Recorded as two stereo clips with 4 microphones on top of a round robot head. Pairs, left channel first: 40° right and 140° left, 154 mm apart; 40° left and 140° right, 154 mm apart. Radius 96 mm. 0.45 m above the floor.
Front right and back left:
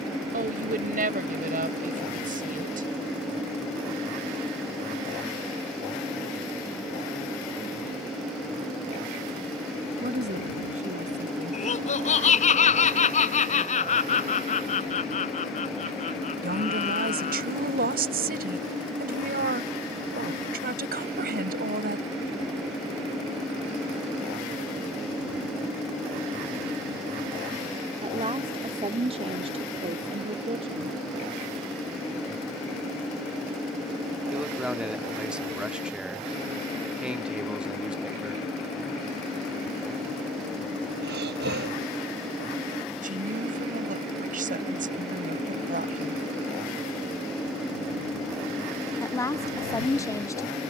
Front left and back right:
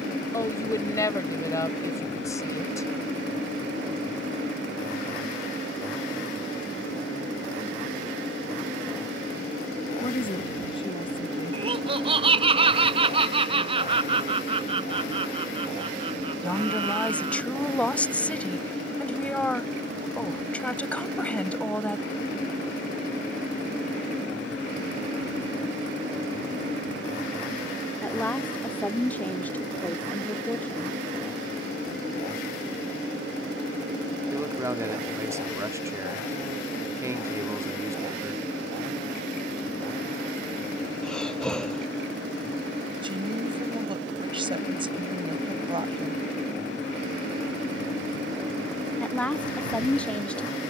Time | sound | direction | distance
0.3 | a woman speaking | 110° left | ?
10.0 | a woman speaking | 95° left | ?
11.5 | laughter | 85° right | ?
16.4 | a woman speaking | 120° left | ?
28.0 | a woman speaking | 115° left | ?
34.3 | a man speaking | 150° right | ?
41.0 | breathing | 125° left | ?
43.0 | a woman speaking | 165° left | ?
49.0 | a woman speaking | 25° right | ?